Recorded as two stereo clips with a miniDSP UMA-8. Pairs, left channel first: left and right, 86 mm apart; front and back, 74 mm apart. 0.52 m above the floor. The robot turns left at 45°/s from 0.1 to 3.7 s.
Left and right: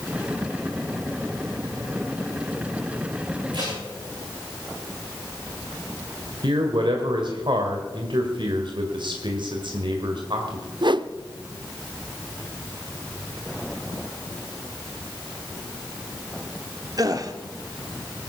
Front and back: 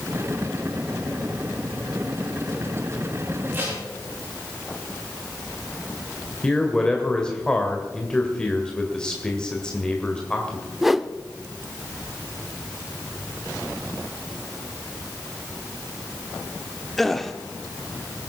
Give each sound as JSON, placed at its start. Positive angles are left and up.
{"t": 3.5, "sound": "tape being pulled", "azimuth_deg": -120, "distance_m": 7.0}
{"t": 6.4, "sound": "a man speaking", "azimuth_deg": -80, "distance_m": 1.8}
{"t": 10.8, "sound": "a whoosh", "azimuth_deg": -95, "distance_m": 0.6}
{"t": 17.0, "sound": "a gasp", "azimuth_deg": -85, "distance_m": 1.1}